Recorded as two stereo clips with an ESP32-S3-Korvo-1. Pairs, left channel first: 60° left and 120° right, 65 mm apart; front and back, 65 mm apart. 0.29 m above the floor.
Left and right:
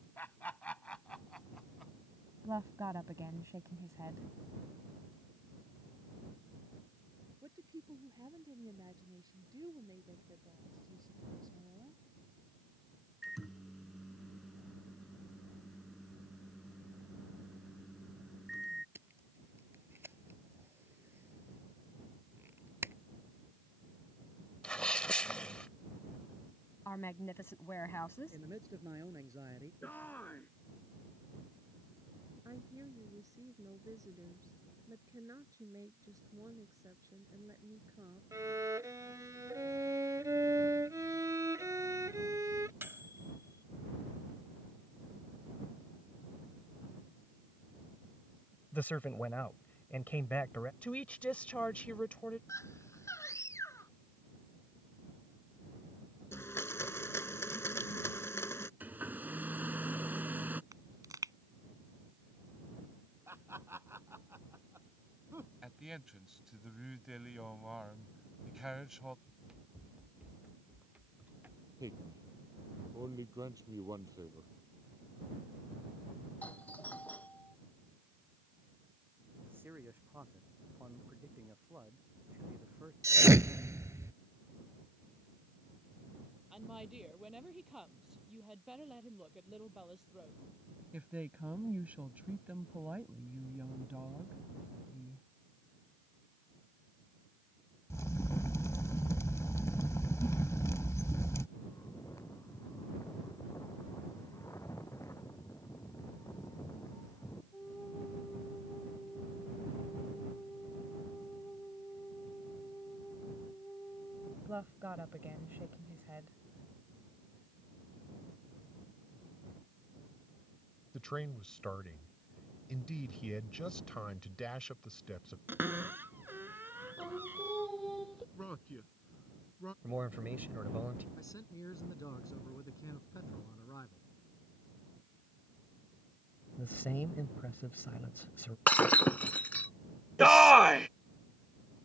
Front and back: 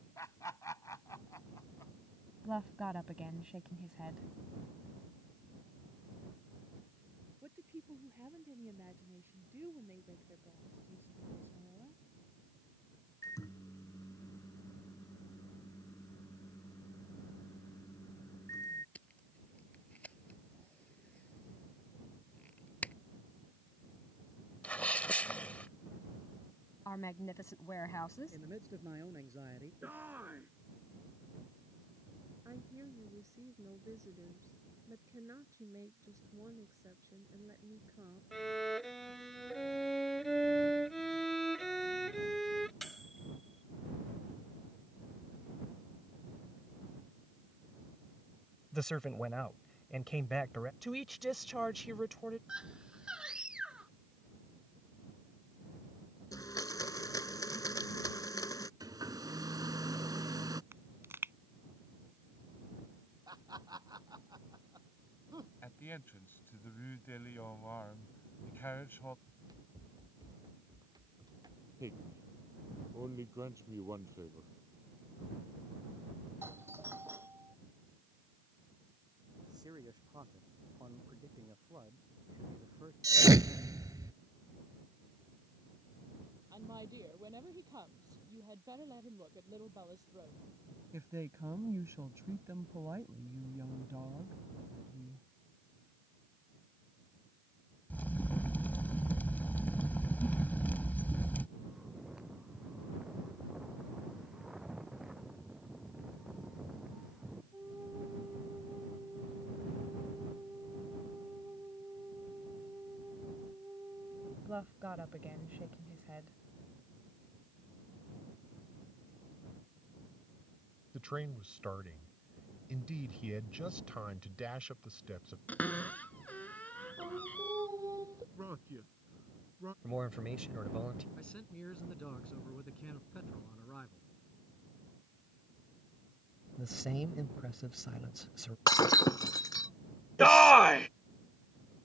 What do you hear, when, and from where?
0.2 s laughter: 10° left; by 1.9 s 30° right
2.4 s a woman speaking: 105° right
7.4 s a woman speaking: 125° right
13.2 s a microwave: 30° right
18.9 s tape being pulled: 70° right
24.6 s a sneeze: 15° left
26.9 s a woman speaking: 20° left
28.3 s a man speaking: 150° right
29.8 s a shout: 120° left
32.5 s a woman speaking: 145° right
38.3 s a violin: 85° right
42.8 s a microwave: 90° right
48.7 s a man speaking: 75° left
50.8 s a woman speaking: 90° left
52.5 s a scream: 105° left
56.3 s a blender: 15° left
58.8 s a hair dryer: straight behind
60.7 s a pop: 130° right
63.3 s laughter: 170° right
65.6 s a man speaking: 40° right
69.3 s running footsteps: 160° left; by 71.7 s straight behind
71.8 s a man speaking: 140° right
76.4 s a doorbell: 125° left
79.5 s a man speaking: 175° right
83.0 s a thud: 160° right
86.5 s a woman speaking: 155° left
90.9 s a woman speaking: 175° right
97.9 s a crack: 50° left
101.6 s snoring: 100° left
107.5 s a flute: 120° left
114.5 s a woman speaking: 140° right
120.9 s a man speaking: 125° left
125.5 s a cupboard door: 65° right
127.0 s singing: 145° left
128.3 s a man speaking: 130° left
129.8 s a man speaking: 115° right
131.2 s a man speaking: 70° left
136.6 s a man speaking: 95° left
138.7 s breaking glass: 5° right
140.2 s a shout: 55° right